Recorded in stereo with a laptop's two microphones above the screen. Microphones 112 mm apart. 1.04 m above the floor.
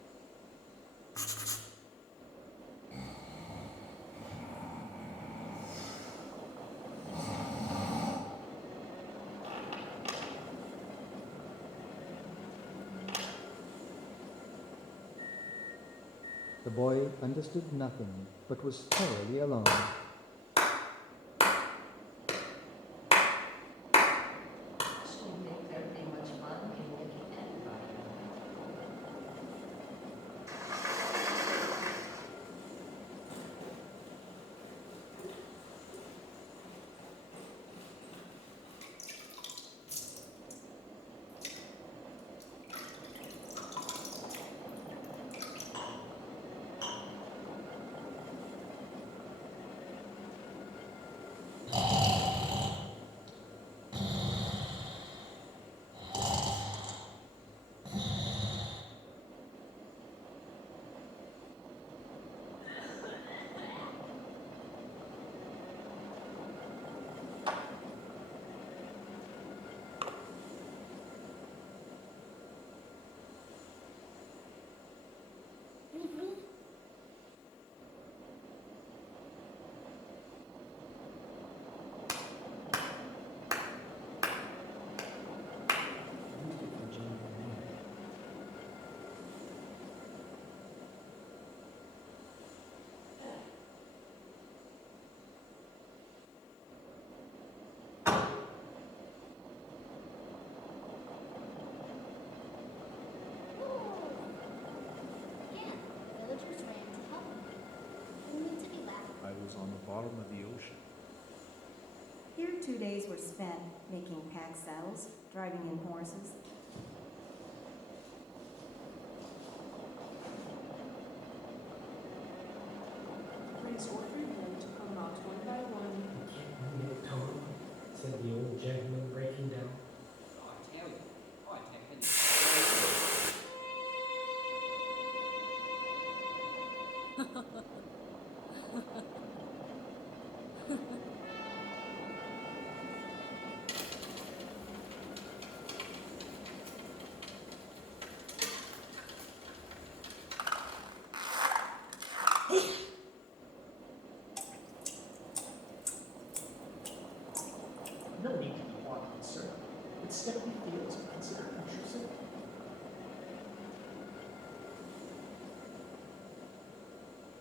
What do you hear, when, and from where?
1.1 s writing: 30° left (ahead or behind), 0.7 m
2.9 s snoring: 15° left (ahead or behind), 5.5 m
9.4 s a squeak: 80° right, 2.5 m
15.2 s a microwave: 75° left (ahead or behind), 2 m
16.6 s a man speaking: 40° left (ahead or behind), 0.6 m
18.9 s a clap: 65° left (ahead or behind), 3 m
25.0 s a woman speaking: 5° left (ahead or behind), 8 m
30.5 s a sliding door: 30° right (ahead or behind), 1.2 m
33.2 s a rattle: 70° left (ahead or behind), 4 m
38.8 s dripping: 70° left (ahead or behind), 1.7 m
45.7 s a clink: 40° left (ahead or behind), 8 m
51.7 s snoring: 45° right (ahead or behind), 1.9 m
62.6 s a cough: 50° left (ahead or behind), 1.1 m
67.5 s a clap: 45° right (ahead or behind), 2 m
70.0 s a splash: 55° right (ahead or behind), 0.7 m
75.9 s a child speaking: 15° right (ahead or behind), 0.6 m
82.1 s a clap: 30° right (ahead or behind), 2 m
86.3 s a man speaking: 70° right (ahead or behind), 3 m
93.2 s a gasp: 50° left (ahead or behind), 4.5 m
98.0 s a door slam: 25° right (ahead or behind), 1.5 m
103.5 s a woman speaking: 50° left (ahead or behind), 1.8 m
109.2 s a man speaking: 20° left (ahead or behind), 1.2 m
112.4 s a woman speaking: 20° left (ahead or behind), 1.8 m
116.4 s a drawer: 70° left (ahead or behind), 6 m
123.4 s a woman speaking: 40° left (ahead or behind), 3 m
126.1 s a man speaking: 35° right (ahead or behind), 4.5 m
130.3 s a man speaking: 60° left (ahead or behind), 2.5 m
132.0 s frying: 20° right (ahead or behind), 1.5 m
133.4 s a violin: 55° left (ahead or behind), 6.5 m
137.2 s laughter: 45° left (ahead or behind), 0.6 m
141.2 s a trumpet: 75° left (ahead or behind), 2.5 m
143.7 s a crack: 60° right (ahead or behind), 1.2 m
150.4 s a zipper: 40° right (ahead or behind), 0.9 m
152.5 s a sneeze: 65° right (ahead or behind), 0.9 m
154.4 s dripping: 5° left (ahead or behind), 1.6 m
158.2 s a man speaking: 35° right (ahead or behind), 1.4 m